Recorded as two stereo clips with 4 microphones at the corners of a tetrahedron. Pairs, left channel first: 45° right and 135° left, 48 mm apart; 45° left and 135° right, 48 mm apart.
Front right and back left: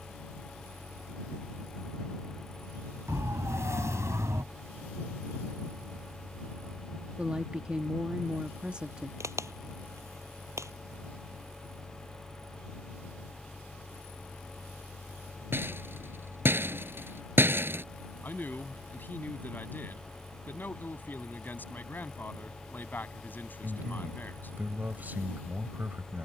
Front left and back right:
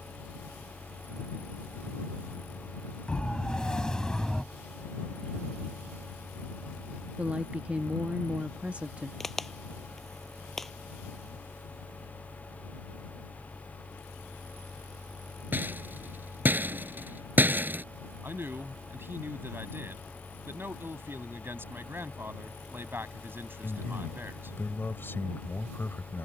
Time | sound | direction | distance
3.1 | a siren | 115° left | ?
7.2 | a woman speaking | 170° right | ?
9.2 | a crack | 130° left | ?
15.5 | a rattle | straight behind | ?
18.2 | a man speaking | 95° right | ?
23.6 | a man speaking | 85° left | ?